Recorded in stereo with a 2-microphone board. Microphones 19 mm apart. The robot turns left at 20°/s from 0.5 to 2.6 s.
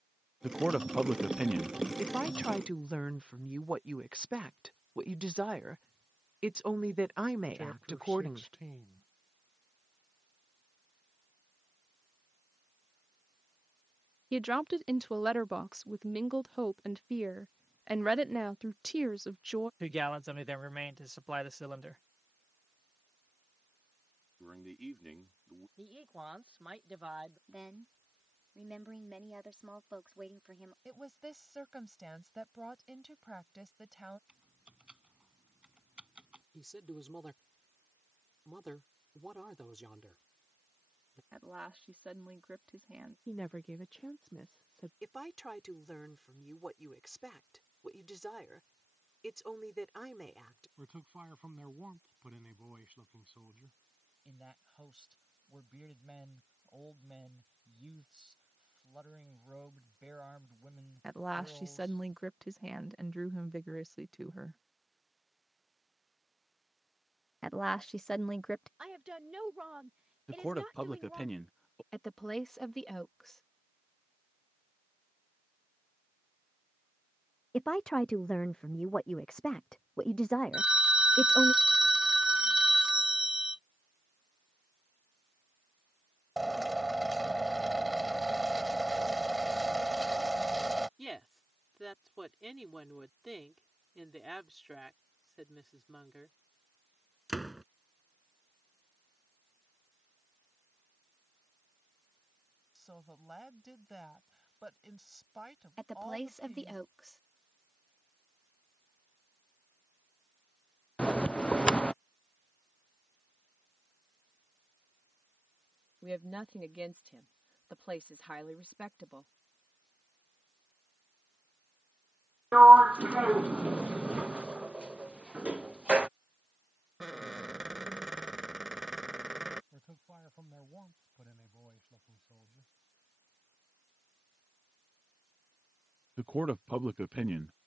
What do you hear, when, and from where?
0.4 s a man speaking: 5° right (ahead or behind); by 1.8 s 30° right (ahead or behind)
2.0 s a woman speaking: 40° right (ahead or behind); by 8.5 s 50° right (ahead or behind)
7.5 s a man speaking: 50° right (ahead or behind)
14.3 s a woman speaking: 45° right (ahead or behind)
19.8 s a man speaking: 35° right (ahead or behind)
24.4 s a man speaking: 15° left (ahead or behind)
25.8 s a man speaking: 60° right (ahead or behind)
27.5 s a woman speaking: 45° right (ahead or behind)
30.9 s a woman speaking: 35° right (ahead or behind)
34.3 s typing on a keyboard: 55° right (ahead or behind)
36.5 s a man speaking: 35° right (ahead or behind)
41.3 s a woman speaking: 70° right (ahead or behind)
43.3 s a woman speaking: 55° left (ahead or behind)
45.0 s a woman speaking: 10° left (ahead or behind)
50.8 s a man speaking: 65° right (ahead or behind)
54.2 s a man speaking: 50° right (ahead or behind)
61.0 s a woman speaking: 5° left (ahead or behind)
67.4 s a woman speaking: 25° left (ahead or behind)
68.8 s a woman speaking: 55° right (ahead or behind)
70.3 s a man speaking: 20° left (ahead or behind)
71.9 s a woman speaking: 15° left (ahead or behind)
77.5 s a woman speaking: 60° left (ahead or behind)
80.5 s a phone ringing: 60° right (ahead or behind)
86.4 s a drill: 10° right (ahead or behind)
91.0 s a woman speaking: 10° right (ahead or behind)
97.3 s a door slam: 30° right (ahead or behind)
102.8 s a woman speaking: 30° right (ahead or behind)
105.8 s a woman speaking: 10° left (ahead or behind)
111.0 s a bell: 60° left (ahead or behind)
116.0 s a woman speaking: 80° right
122.5 s a sliding door: 70° right (ahead or behind)
127.0 s a squeak: 40° right (ahead or behind)
129.7 s a man speaking: 40° right (ahead or behind)
136.2 s a man speaking: 80° right